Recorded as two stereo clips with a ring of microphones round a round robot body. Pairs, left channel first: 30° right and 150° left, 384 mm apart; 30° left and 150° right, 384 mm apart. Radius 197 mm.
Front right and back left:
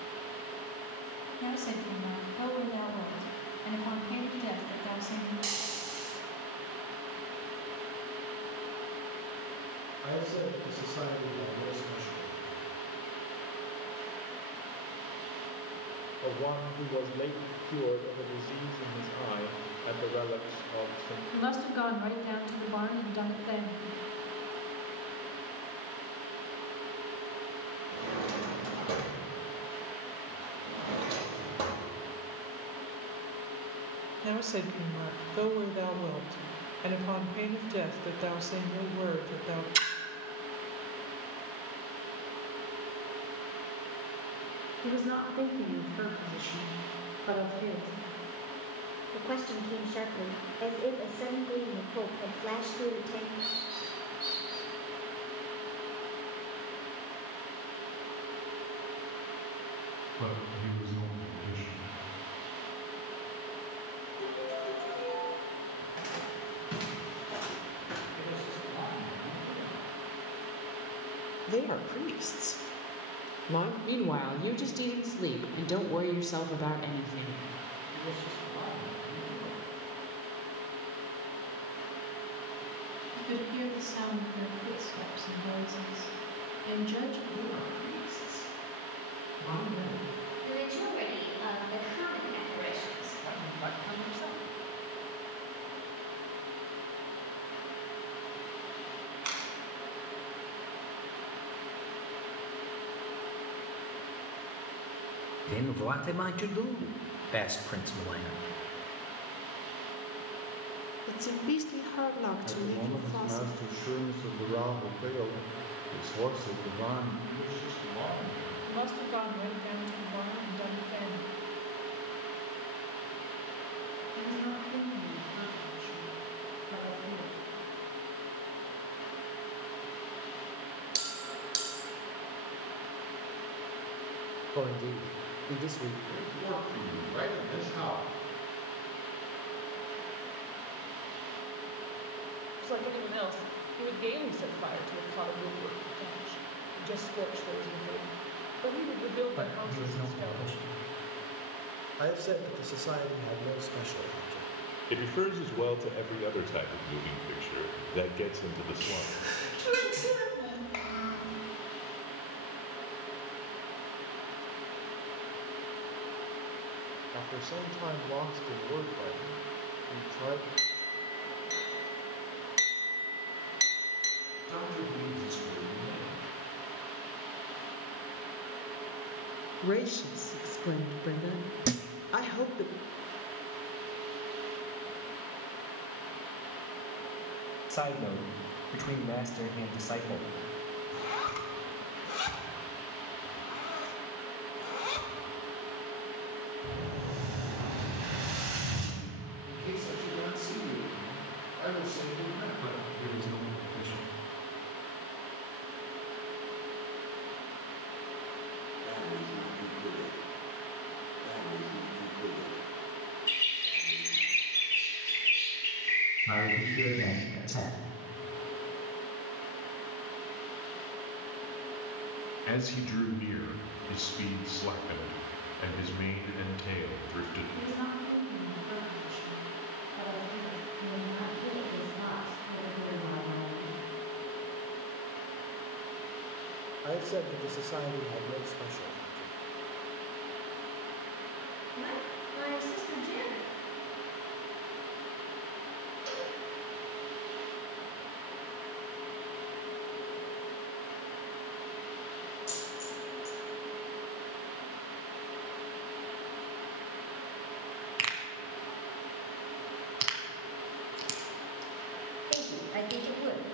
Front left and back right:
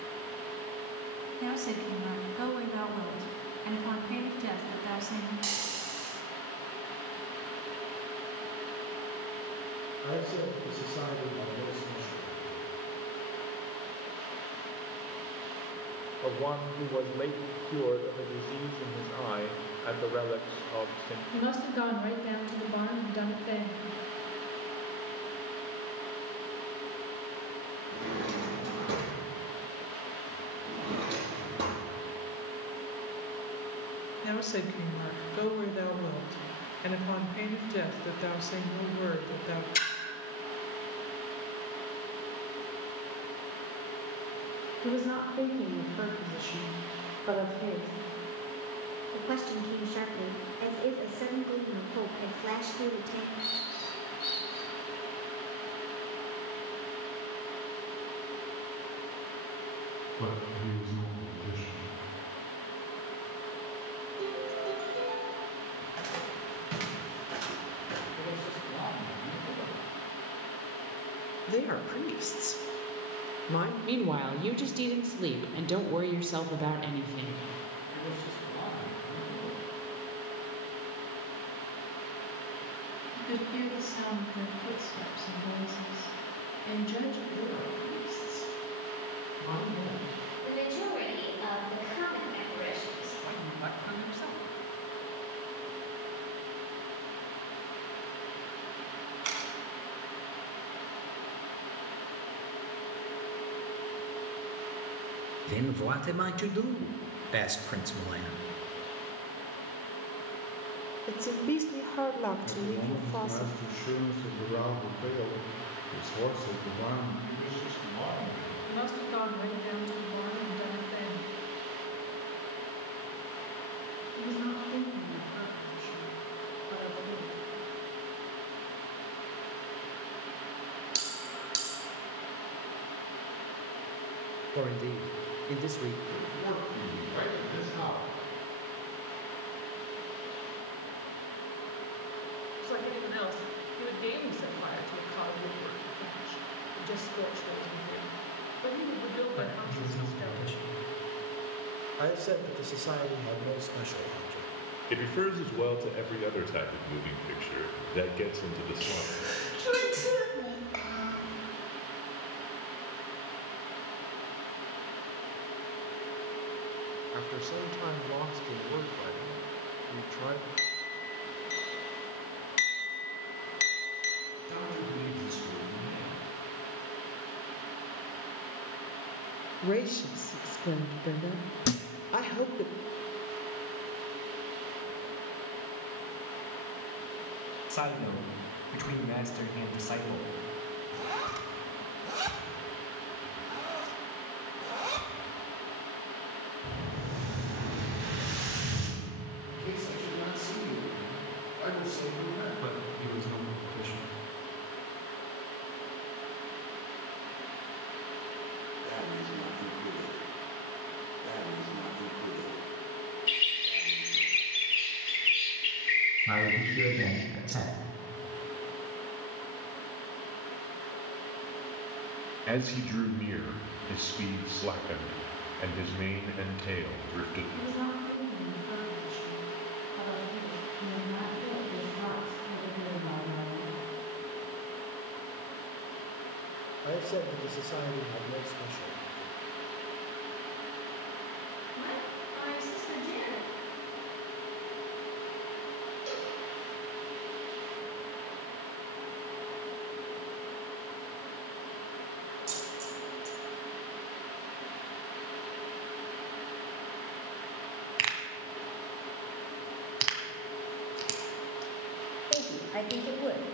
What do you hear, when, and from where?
1.4 s a woman speaking: 105° right, 3 m
5.4 s frying: 175° right, 2.5 m
10.0 s a man speaking: 105° left, 5 m
16.2 s a man speaking: 50° right, 1.0 m
21.3 s a woman speaking: 25° right, 1.5 m
27.9 s a drawer: 145° left, 4 m
34.2 s a woman speaking: 80° left, 1.1 m
39.8 s a splash: 100° left, 1.3 m
44.8 s a woman speaking: 140° left, 1.5 m
49.1 s a woman speaking: 115° right, 1.1 m
53.4 s a squeak: 70° left, 7.5 m
60.2 s a man speaking: 110° left, 3.5 m
64.2 s a piano: 95° right, 3 m
65.8 s footsteps: 140° right, 3.5 m; by 68.1 s 120° right, 3.5 m
68.2 s a man speaking: 100° left, 6 m
71.5 s a woman speaking: 20° left, 0.9 m
73.9 s a woman speaking: 95° right, 1.2 m
77.9 s a man speaking: 100° left, 4 m
83.2 s a woman speaking: 95° left, 2.5 m
87.3 s a woman speaking: 55° left, 5 m
90.4 s a woman speaking: 100° left, 7 m
93.2 s a man speaking: 170° left, 2.5 m
99.2 s a camera shutter: 160° right, 3 m
105.5 s a man speaking: 115° right, 1.0 m
111.1 s a woman speaking: 50° right, 1.0 m
112.5 s a man speaking: 80° left, 1.2 m
117.3 s a man speaking: 175° left, 3.5 m
118.7 s a woman speaking: 85° left, 2.0 m
124.2 s a woman speaking: 145° right, 4 m
130.9 s a bell: 160° left, 2.5 m
134.6 s a man speaking: 145° right, 1.1 m
136.0 s a man speaking: 95° left, 6.5 m
142.6 s a woman speaking: 80° left, 1.3 m
149.4 s a man speaking: 65° left, 1.7 m
152.0 s a man speaking: 175° right, 1.4 m
154.9 s a man speaking: 10° left, 1.1 m
158.8 s a sneeze: 120° left, 4 m
160.3 s a child speaking: 50° right, 1.4 m
167.1 s a man speaking: 140° right, 1.1 m
170.6 s a clink: 70° left, 2.5 m
174.5 s a man speaking: 145° left, 4.5 m
179.6 s a woman speaking: 15° right, 0.9 m
181.7 s a thud: 80° left, 0.6 m
187.7 s a man speaking: 50° left, 1.7 m
190.9 s a zipper: 70° right, 1.3 m
196.6 s an explosion: 150° left, 3 m
199.4 s a man speaking: 80° left, 7.5 m
202.6 s a man speaking: 130° right, 3.5 m
208.8 s breathing: 135° right, 4.5 m
213.3 s a bird: 45° left, 1.4 m
216.3 s a man speaking: 65° right, 2.5 m
222.5 s a man speaking: 65° right, 1.3 m
227.5 s a woman speaking: 175° left, 3.5 m
230.8 s a woman speaking: 110° left, 4.5 m
236.8 s a man speaking: 75° left, 1.1 m
241.8 s a woman speaking: 80° left, 7 m
246.1 s a cowbell: 140° left, 2.5 m
252.5 s a dropped coin: 105° right, 5 m
258.0 s a pop: 160° right, 1.8 m
262.3 s a woman speaking: 115° left, 2 m